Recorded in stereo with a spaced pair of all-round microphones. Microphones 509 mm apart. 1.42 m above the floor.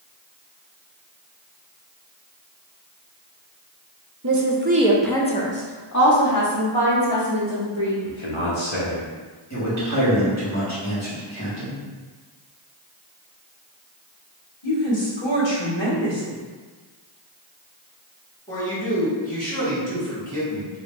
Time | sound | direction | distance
4.2 | a woman speaking | 40° right (ahead or behind) | 0.6 m
8.0 | a man speaking | 65° left (ahead or behind) | 1.1 m
9.5 | a man speaking | 30° left (ahead or behind) | 1.9 m
14.6 | a woman speaking | 60° left (ahead or behind) | 1.4 m
18.5 | a man speaking | 30° right (ahead or behind) | 1.8 m